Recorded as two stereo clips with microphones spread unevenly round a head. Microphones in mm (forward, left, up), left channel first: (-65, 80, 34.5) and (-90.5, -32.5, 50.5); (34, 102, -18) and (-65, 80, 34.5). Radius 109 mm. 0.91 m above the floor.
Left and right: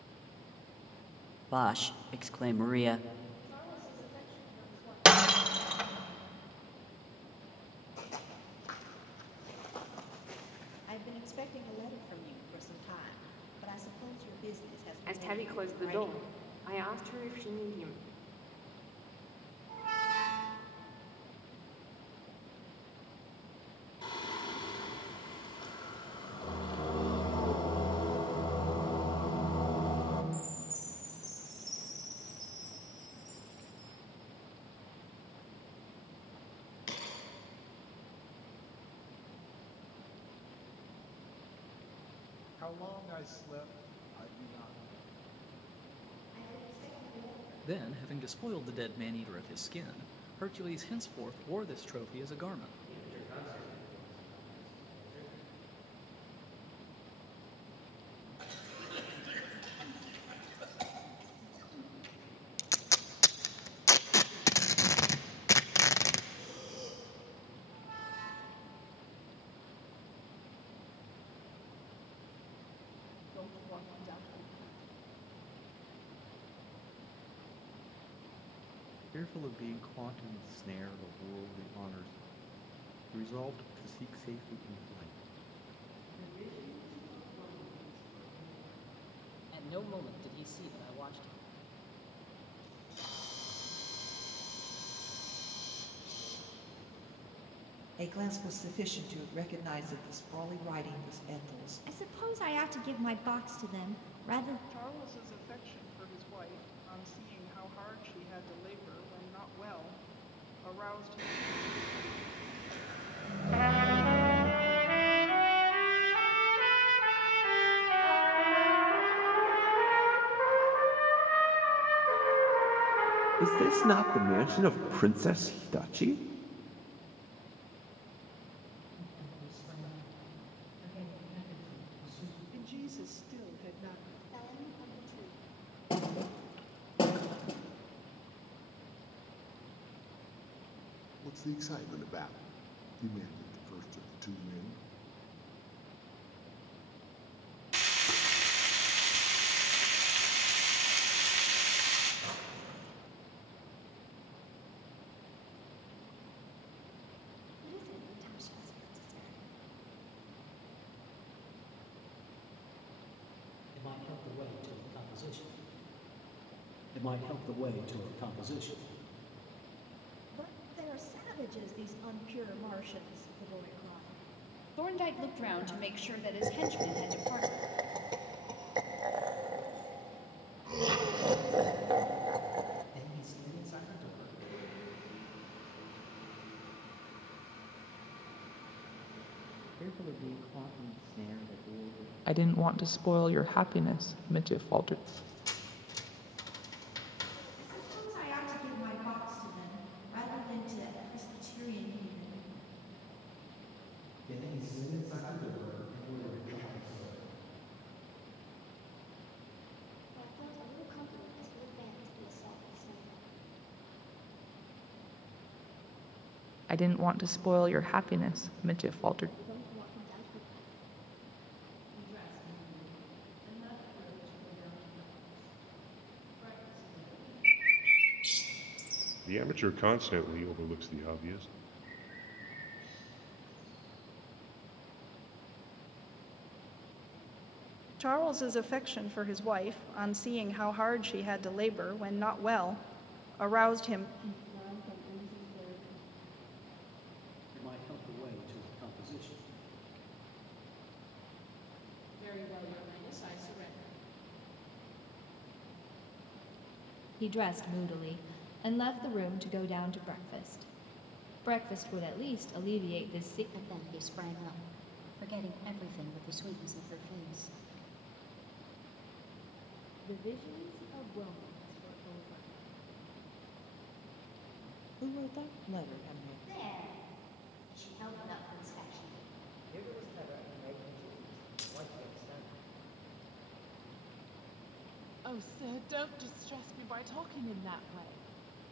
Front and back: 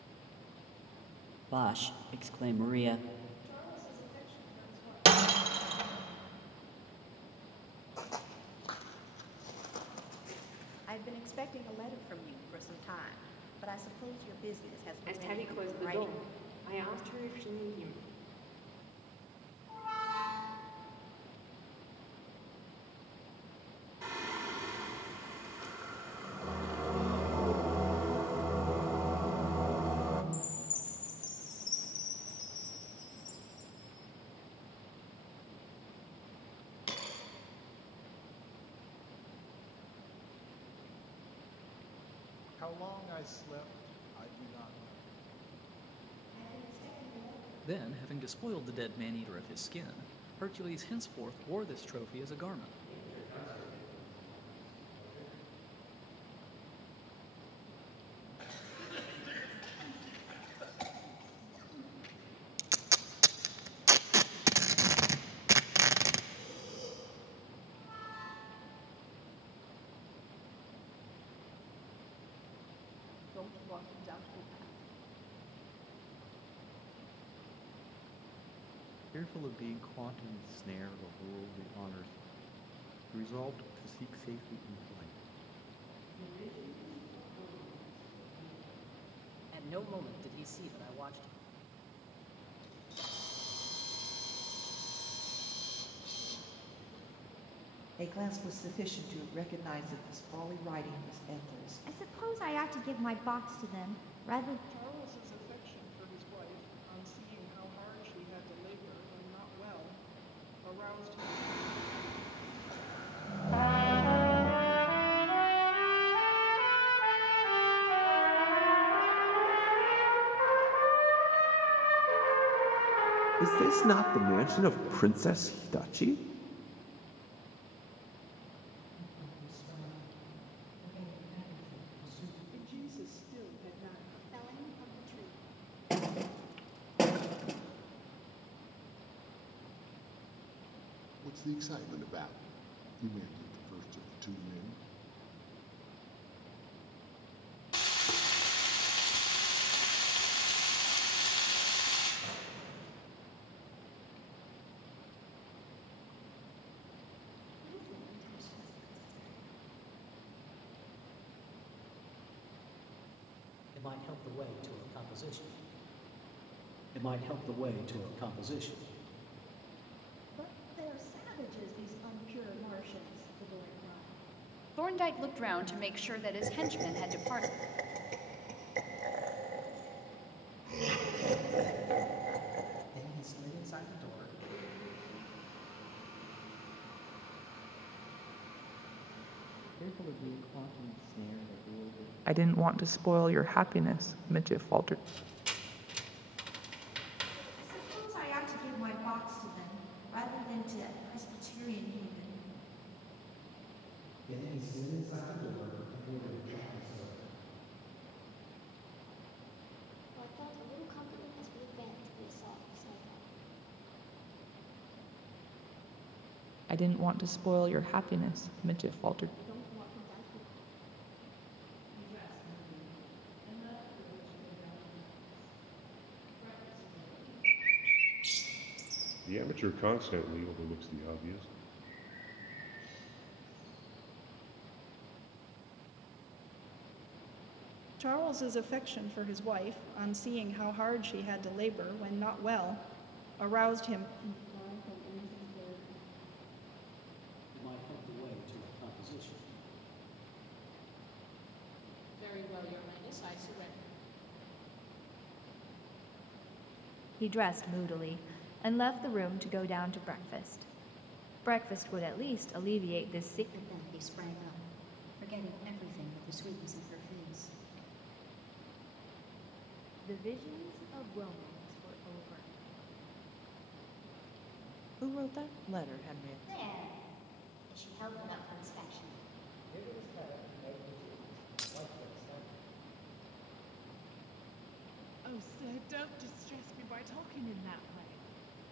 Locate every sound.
1.5 s a man speaking: 165° left, 0.9 m
3.5 s a woman speaking: 10° left, 5 m
5.0 s breaking glass: 175° left, 1.5 m
8.0 s footsteps: 85° left, 2 m; by 10.8 s 20° right, 3 m
10.9 s a woman speaking: 65° left, 2.0 m
15.1 s a woman speaking: 175° right, 2 m
19.7 s a squeak: 80° right, 0.6 m
24.0 s singing: 115° left, 3 m
30.3 s a chime: 15° right, 1.6 m
36.9 s a dropped coin: 50° left, 4 m
42.6 s a man speaking: 25° left, 1.2 m
46.3 s a woman speaking: 15° right, 9 m
47.6 s a man speaking: 5° right, 0.5 m
52.8 s a man speaking: 25° right, 4 m
58.4 s a cough: 55° right, 1.9 m
62.6 s tape being pulled: 105° left, 0.6 m
66.3 s breathing: 35° right, 3.5 m
67.7 s a squeak: 75° right, 0.8 m
73.3 s a woman speaking: 95° left, 1.9 m
79.1 s a man speaking: 5° left, 0.8 m
86.1 s a woman speaking: 35° right, 6 m
89.5 s a man speaking: 120° left, 1.8 m
92.6 s a camera shutter: 35° left, 3.5 m
98.0 s a woman speaking: 70° right, 1.2 m
101.9 s a woman speaking: 70° right, 0.7 m
104.7 s a woman speaking: 155° left, 2 m
111.2 s singing: 70° right, 1.5 m
113.5 s a trumpet: 70° right, 1.3 m
118.0 s a trumpet: straight ahead, 4.5 m
123.4 s a man speaking: 25° right, 0.6 m
129.0 s a woman speaking: 25° right, 3.5 m
132.5 s a woman speaking: 110° right, 1.6 m
134.1 s a woman speaking: 120° left, 2.5 m
135.9 s a thud: 120° left, 1.8 m
141.2 s a man speaking: 130° left, 1.4 m
147.7 s frying: 55° right, 1.2 m
152.2 s a drawer: 115° right, 2.5 m
157.6 s a woman speaking: 115° right, 3.5 m
163.8 s a man speaking: 65° left, 4 m
166.9 s a man speaking: 90° left, 1.8 m
170.3 s a woman speaking: 110° right, 1.8 m
174.8 s a woman speaking: 90° left, 1.6 m
176.4 s laughter: 155° right, 1.1 m
182.9 s a man speaking: 65° left, 5 m
184.4 s a blender: 35° left, 6 m
189.8 s a man speaking: 15° right, 1.0 m
192.3 s a woman speaking: 105° left, 0.6 m
195.1 s a squeak: 135° left, 0.8 m
197.6 s a woman speaking: 50° left, 5.5 m
204.3 s a man speaking: 5° left, 7.5 m
210.2 s a woman speaking: 40° left, 3 m
216.7 s a woman speaking: 170° left, 0.6 m
219.5 s a woman speaking: 75° right, 1.4 m
221.9 s a woman speaking: 35° right, 9 m
227.4 s a bird: straight behind, 1.5 m
229.3 s a man speaking: 105° right, 0.6 m
231.8 s a bird: 5° right, 8.5 m
238.0 s a woman speaking: 170° left, 0.8 m
244.2 s a woman speaking: 40° right, 1.5 m
247.6 s a man speaking: 20° right, 1.9 m
252.1 s a woman speaking: 35° left, 3.5 m
257.2 s a woman speaking: 55° left, 1.0 m
263.5 s a woman speaking: 150° right, 1.6 m
270.0 s a woman speaking: 90° left, 1.3 m
275.0 s a woman speaking: 90° left, 1.0 m
276.5 s a woman speaking: 35° left, 5 m
279.7 s a man speaking: 55° right, 3 m
281.6 s keys jangling: 90° left, 1.3 m
285.2 s a woman speaking: 150° right, 0.8 m